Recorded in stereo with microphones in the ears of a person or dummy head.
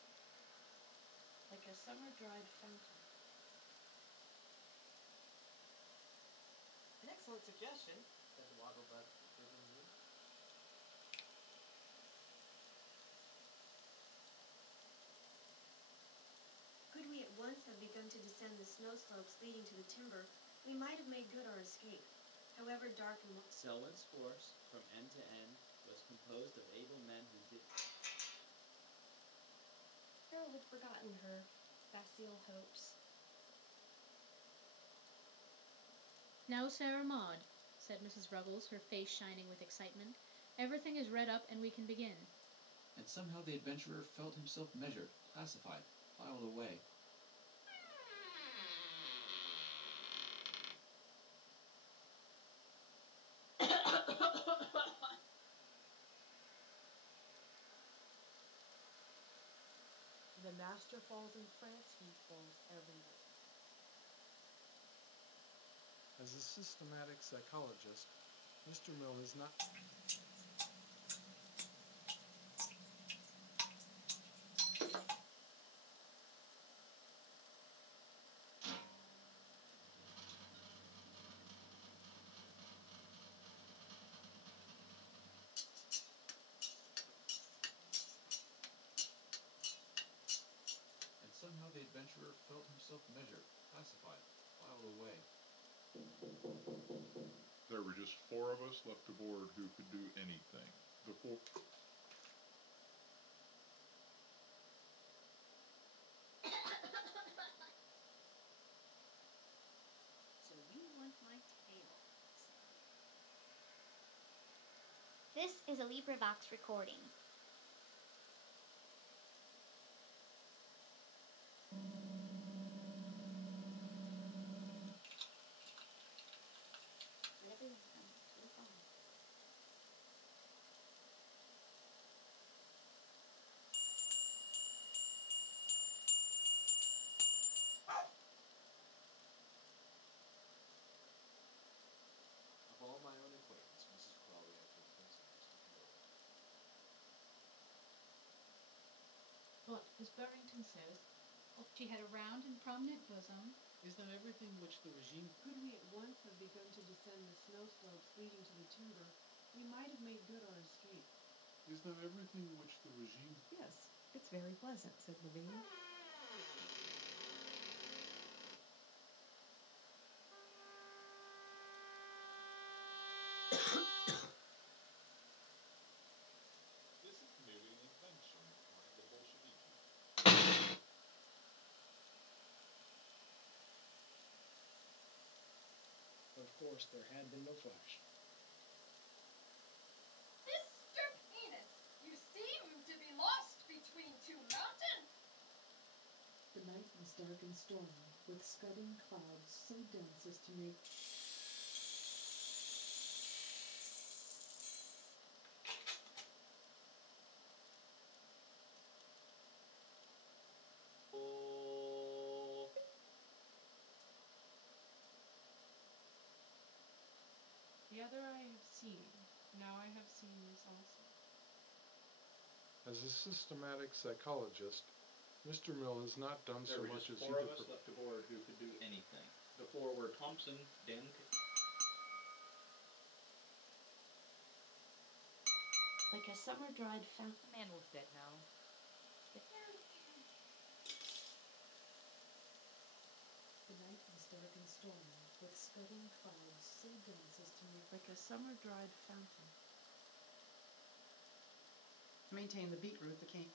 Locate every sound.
1.5 s a woman speaking: 5° left (ahead or behind), 1.9 m
7.0 s a man speaking: 15° left (ahead or behind), 1.6 m
11.1 s a finger snap: 30° left (ahead or behind), 0.6 m
16.9 s a woman speaking: 65° left (ahead or behind), 1.6 m
23.5 s a man speaking: 80° right, 0.9 m
27.7 s a rattle: 60° left (ahead or behind), 1.3 m
30.3 s a woman speaking: 25° left (ahead or behind), 1.4 m
36.5 s a woman speaking: 50° right (ahead or behind), 0.6 m
43.0 s a man speaking: 20° right (ahead or behind), 1.8 m
47.7 s a squeak: 50° left (ahead or behind), 0.8 m
53.6 s a cough: 30° left (ahead or behind), 0.6 m
60.4 s a woman speaking: 25° right (ahead or behind), 0.7 m
66.2 s a man speaking: 65° left (ahead or behind), 0.5 m
69.6 s dripping: 10° right (ahead or behind), 1.1 m
74.6 s breaking glass: 60° right (ahead or behind), 1.0 m
78.6 s a rattle: 75° right (ahead or behind), 0.7 m
85.6 s scissors: 75° left (ahead or behind), 0.9 m
91.2 s a man speaking: 20° right (ahead or behind), 1.7 m
95.9 s knocking: 20° right (ahead or behind), 0.9 m
97.7 s a man speaking: 20° right (ahead or behind), 0.7 m
101.5 s a splash: 70° right (ahead or behind), 0.5 m
106.4 s a cough: 55° right (ahead or behind), 0.8 m
110.4 s a woman speaking: 50° left (ahead or behind), 1.2 m
115.3 s a woman speaking: 35° right (ahead or behind), 0.6 m
121.7 s typing on a keyboard: 35° right (ahead or behind), 1.1 m
125.0 s keys jangling: 30° right (ahead or behind), 1.3 m
127.4 s a woman speaking: 50° left (ahead or behind), 1.0 m
133.7 s a bell: 15° left (ahead or behind), 0.6 m
137.9 s a dog barking: 35° left (ahead or behind), 1.6 m
142.7 s a man speaking: 20° left (ahead or behind), 1.7 m
149.7 s a woman speaking: 55° right (ahead or behind), 2.0 m
151.8 s a woman speaking: 45° right (ahead or behind), 1.1 m
153.8 s a man speaking: 40° right (ahead or behind), 1.0 m
155.4 s a woman speaking: 20° right (ahead or behind), 1.8 m
161.7 s a man speaking: 15° right (ahead or behind), 1.0 m
163.5 s a woman speaking: 10° left (ahead or behind), 0.9 m
165.5 s a squeak: 20° left (ahead or behind), 0.8 m
170.3 s a trumpet: 10° right (ahead or behind), 1.6 m
173.5 s a cough: 60° left (ahead or behind), 0.8 m
177.0 s a man speaking: 40° right (ahead or behind), 1.7 m
180.2 s a door slam: 35° left (ahead or behind), 0.6 m
186.4 s a man speaking: 35° left (ahead or behind), 0.8 m
190.5 s a shout: 40° left (ahead or behind), 1.3 m
194.5 s a dropped coin: 45° left (ahead or behind), 1.4 m
196.5 s a woman speaking: 55° right (ahead or behind), 0.9 m
200.8 s keys jangling: 40° left (ahead or behind), 1.0 m
205.4 s tearing paper: 15° left (ahead or behind), 1.9 m
211.1 s singing: centre (ahead or behind), 1.7 m
212.8 s a cowbell: 60° right (ahead or behind), 0.7 m
217.9 s a woman speaking: 70° right (ahead or behind), 1.5 m
222.8 s a man speaking: 10° right (ahead or behind), 0.5 m
226.7 s a man speaking: 15° left (ahead or behind), 1.5 m
231.3 s a clink: 40° right (ahead or behind), 0.7 m
236.1 s a woman speaking: 20° right (ahead or behind), 1.0 m
237.4 s a woman speaking: 5° left (ahead or behind), 0.6 m
239.5 s a child speaking: 60° left (ahead or behind), 1.6 m
240.8 s cutlery clinking: 15° left (ahead or behind), 2 m
243.7 s a woman speaking: 60° left (ahead or behind), 1.6 m
247.9 s a woman speaking: 65° right (ahead or behind), 0.5 m
252.3 s a man speaking: 70° left (ahead or behind), 0.9 m